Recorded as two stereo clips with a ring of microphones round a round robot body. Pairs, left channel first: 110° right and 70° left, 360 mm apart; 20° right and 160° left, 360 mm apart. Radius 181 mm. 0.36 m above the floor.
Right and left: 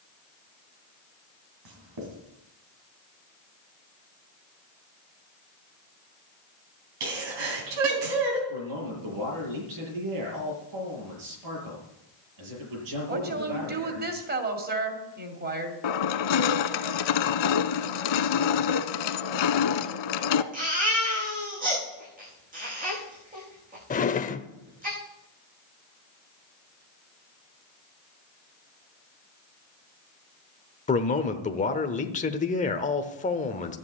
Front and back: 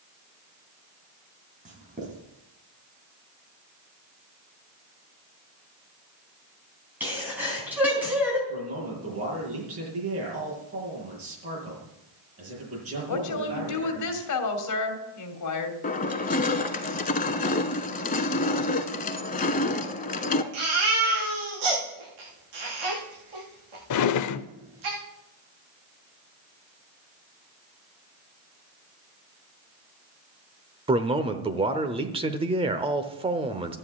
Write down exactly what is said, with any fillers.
For a moment, the water leaps into the air, all foam and sparkle, as if it would jump What over you the looking to do with barrier. this fellow, sir? He inquired. For a moment, the water leaps into the air, all foam and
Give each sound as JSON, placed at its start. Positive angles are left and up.
{"t": 1.6, "sound": "writing", "azimuth_deg": 90, "distance_m": 4.0}
{"t": 7.0, "sound": "a sneeze", "azimuth_deg": 70, "distance_m": 3.5}
{"t": 8.5, "sound": "a man speaking", "azimuth_deg": 105, "distance_m": 7.5}
{"t": 13.1, "sound": "a woman speaking", "azimuth_deg": 5, "distance_m": 2.5}
{"t": 15.8, "sound": "crushing", "azimuth_deg": -90, "distance_m": 0.8}
{"t": 20.5, "sound": "a baby crying", "azimuth_deg": 135, "distance_m": 8.5}
{"t": 23.9, "sound": "a drawer", "azimuth_deg": -50, "distance_m": 0.5}
{"t": 30.9, "sound": "a man speaking", "azimuth_deg": -150, "distance_m": 0.9}